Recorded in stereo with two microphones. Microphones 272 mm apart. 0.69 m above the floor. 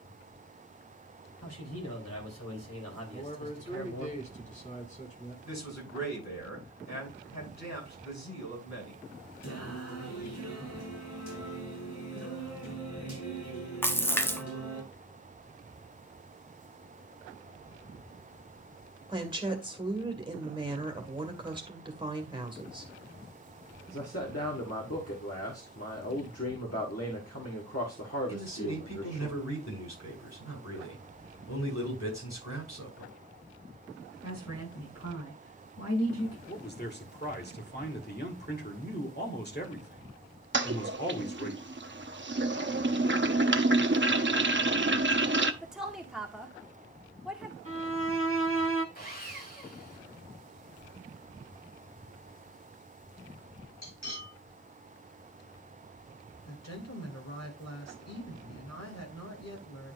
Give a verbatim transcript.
How should he know that I was always saying a hobbyist? However, it's early days to decide such matters. This was a grave error, and had damped the zeal of many. Planchette saluted in the manner of one accustomed to fine houses. As I sat down to my book at last, my old dream about Lena coming across the harvest. In the city, people never read the newspapers. Not really. Only little bits and scraps of them. As for Anthony Pye, why need you... What was their surprise to find that the young printer knew almost everything and was always ready. But tell me, Papa, what have... A gentleman arrived last evening, and I had not yet learned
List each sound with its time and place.
1.4 s a man speaking: 70° left (ahead or behind), 3.5 m
3.1 s a man speaking: 25° left (ahead or behind), 2 m
5.5 s a man speaking: 80° left, 7 m
9.4 s singing: 80° left, 5 m
13.8 s a splash: 10° left (ahead or behind), 0.7 m
19.1 s a woman speaking: 20° right (ahead or behind), 2 m
23.9 s a man speaking: 60° left (ahead or behind), 1.6 m
28.3 s a man speaking: 75° left (ahead or behind), 5.5 m
34.2 s a woman speaking: 85° left, 5.5 m
36.5 s a man speaking: 35° left (ahead or behind), 2 m
40.5 s a toilet flushing: 45° right (ahead or behind), 0.8 m
45.6 s a woman speaking: centre (ahead or behind), 1.7 m
47.6 s a violin: 50° left (ahead or behind), 1.1 m
49.0 s sawing: 35° left (ahead or behind), 2 m
53.8 s cutlery clinking: 75° left (ahead or behind), 6.5 m
56.5 s a woman speaking: 70° left (ahead or behind), 3 m